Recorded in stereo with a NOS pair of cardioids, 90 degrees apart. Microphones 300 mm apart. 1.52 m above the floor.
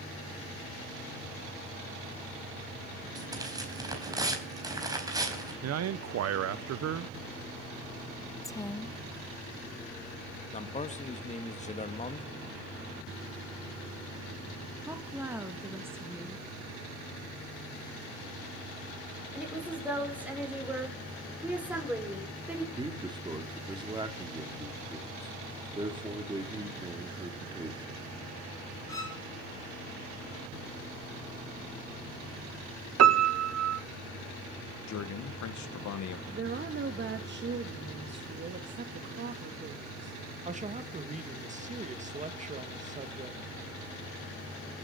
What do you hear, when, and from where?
3.1 s tearing paper: 10° right, 4.5 m
5.6 s a man speaking: 55° right, 0.8 m
8.4 s a woman speaking: 10° left, 1.3 m
10.5 s a man speaking: 25° left, 1.9 m
14.8 s a woman speaking: 10° right, 2 m
19.4 s a woman speaking: 5° right, 6 m
22.8 s a man speaking: 15° right, 3.5 m
28.9 s a violin: 10° left, 4 m
33.0 s a piano: 55° right, 1.5 m
34.9 s a man speaking: 65° left, 1.7 m
36.3 s a woman speaking: 35° right, 1.8 m
40.5 s a woman speaking: 25° right, 2 m